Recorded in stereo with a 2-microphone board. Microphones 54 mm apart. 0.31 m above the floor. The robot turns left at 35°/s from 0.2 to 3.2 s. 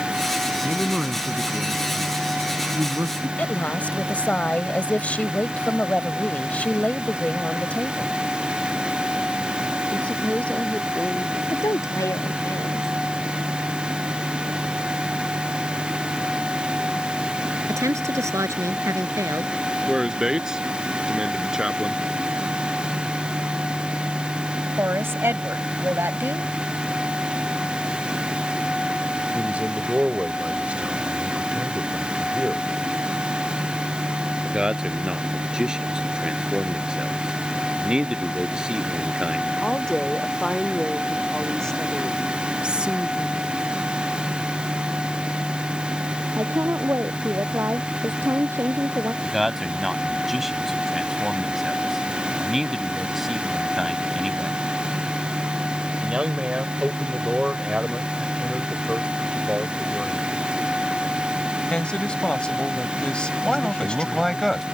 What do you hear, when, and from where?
0.6 s a man speaking: 10° left; by 3.3 s 80° right
3.4 s a woman speaking: 25° left (ahead or behind)
9.9 s a woman speaking: 25° left (ahead or behind)
11.5 s a woman speaking: 80° left
17.7 s a woman speaking: 75° right (ahead or behind)
19.9 s a man speaking: 10° right (ahead or behind)
24.8 s a woman speaking: 50° right (ahead or behind)
29.3 s a man speaking: 25° right (ahead or behind)
34.5 s a man speaking: 15° right (ahead or behind)
39.6 s a woman speaking: 15° left (ahead or behind)
42.6 s a woman speaking: 15° right (ahead or behind)
46.4 s a woman speaking: 50° right (ahead or behind)
49.2 s a man speaking: 5° right (ahead or behind)
56.0 s a man speaking: 20° right (ahead or behind)
61.7 s a man speaking: 20° left (ahead or behind)
63.4 s a man speaking: centre (ahead or behind)